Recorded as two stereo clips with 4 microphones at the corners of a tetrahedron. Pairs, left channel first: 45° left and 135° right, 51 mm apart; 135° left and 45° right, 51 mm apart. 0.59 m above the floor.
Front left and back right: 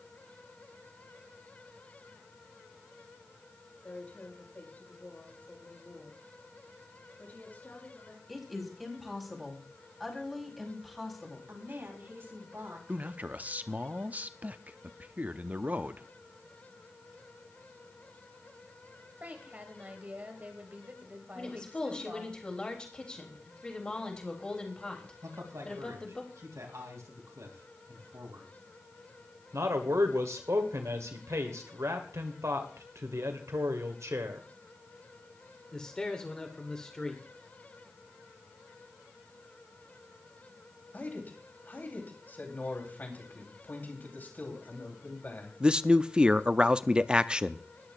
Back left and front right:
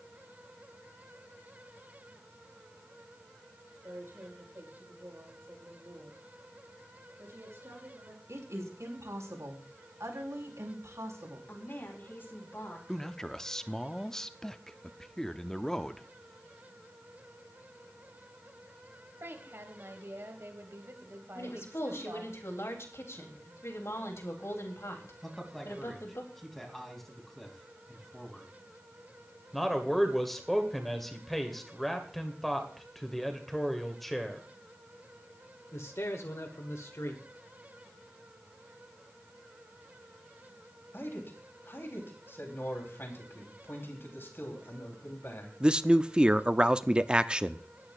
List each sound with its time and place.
3.8 s a woman speaking: 10° right, 7.5 m
8.3 s a woman speaking: 45° right, 4.5 m
11.5 s a woman speaking: straight behind, 4.5 m
12.9 s a man speaking: 150° right, 0.8 m
19.2 s a woman speaking: 80° right, 2.5 m
21.4 s a woman speaking: 115° left, 3.5 m
25.2 s a man speaking: 135° right, 4 m
29.5 s a man speaking: 135° right, 1.9 m
35.7 s a man speaking: 120° left, 1.7 m
40.9 s a man speaking: 100° left, 4 m
45.6 s a man speaking: 85° right, 0.6 m